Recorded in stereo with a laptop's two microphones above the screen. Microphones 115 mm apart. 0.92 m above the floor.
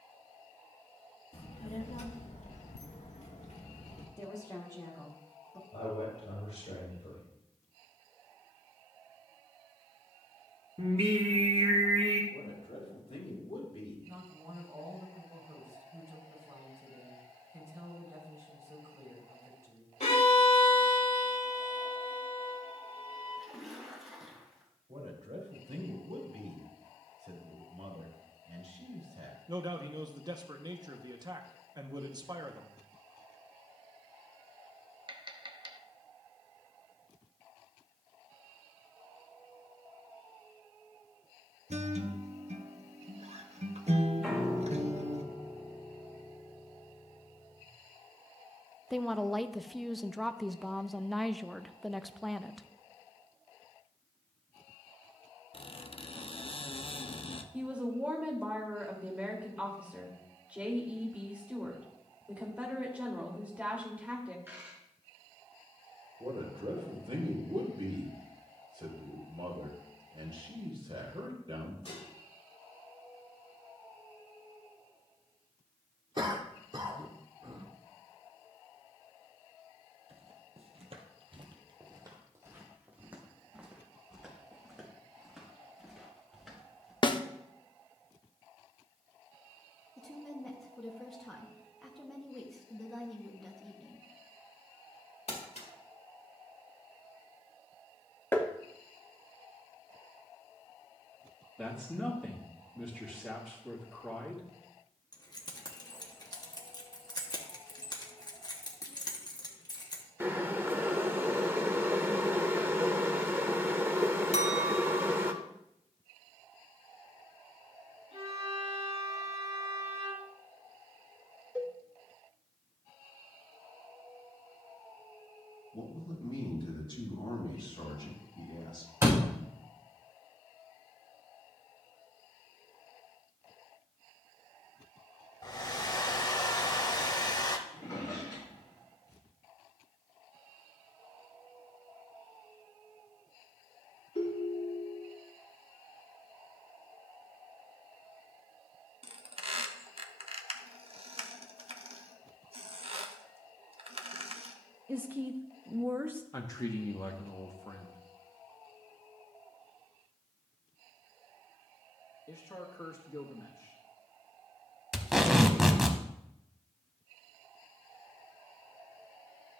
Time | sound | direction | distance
1.3 | a child speaking | 60° left (ahead or behind) | 1.3 m
4.2 | a woman speaking | 25° left (ahead or behind) | 1.6 m
5.7 | a man speaking | 60° left (ahead or behind) | 5 m
10.8 | singing | 60° right (ahead or behind) | 3.5 m
12.3 | a man speaking | 55° left (ahead or behind) | 4.5 m
14.1 | a man speaking | 25° right (ahead or behind) | 4.5 m
20.0 | a violin | 75° left (ahead or behind) | 2.5 m
23.4 | a splash | centre (ahead or behind) | 3.5 m
24.9 | a man speaking | 80° right | 2.5 m
29.5 | a man speaking | 35° right (ahead or behind) | 1.0 m
35.1 | tapping | 45° right (ahead or behind) | 0.8 m
41.7 | a guitar | 75° right (ahead or behind) | 0.7 m
44.2 | a piano | 5° right (ahead or behind) | 1.6 m
48.9 | a woman speaking | centre (ahead or behind) | 0.5 m
55.5 | a squeak | 55° left (ahead or behind) | 0.6 m
57.5 | a woman speaking | 15° right (ahead or behind) | 3 m
64.5 | a dropped coin | 20° right (ahead or behind) | 3 m
66.2 | a man speaking | 50° right (ahead or behind) | 4 m
71.8 | dishes clattering | 55° left (ahead or behind) | 3 m
76.2 | a cough | 40° right (ahead or behind) | 2.5 m
80.1 | footsteps | 60° right (ahead or behind) | 1.9 m
87.0 | a snare drum | 45° left (ahead or behind) | 0.6 m
90.0 | a woman speaking | 5° left (ahead or behind) | 1.0 m
95.3 | crumpling | 75° left (ahead or behind) | 2 m
98.3 | tapping | 20° left (ahead or behind) | 0.6 m
101.6 | a man speaking | centre (ahead or behind) | 1.6 m
105.1 | keys jangling | 35° left (ahead or behind) | 1.0 m
110.2 | boiling | 20° right (ahead or behind) | 0.7 m
114.3 | a clink | 70° left (ahead or behind) | 1.1 m
118.1 | a violin | 55° right (ahead or behind) | 2.5 m
121.5 | a cowbell | 15° right (ahead or behind) | 3 m
125.7 | a man speaking | 45° left (ahead or behind) | 5.5 m
129.0 | a door slam | 25° right (ahead or behind) | 3.5 m
135.4 | a hair dryer | 35° left (ahead or behind) | 0.8 m
137.7 | a drawer | 30° left (ahead or behind) | 5 m
144.2 | a ringtone | 60° left (ahead or behind) | 4 m
149.0 | a squeak | 55° right (ahead or behind) | 0.7 m
154.9 | a woman speaking | 20° right (ahead or behind) | 1.0 m
156.3 | a man speaking | 30° left (ahead or behind) | 1.0 m
162.3 | a man speaking | 25° left (ahead or behind) | 1.3 m
164.9 | tape being pulled | 5° right (ahead or behind) | 0.8 m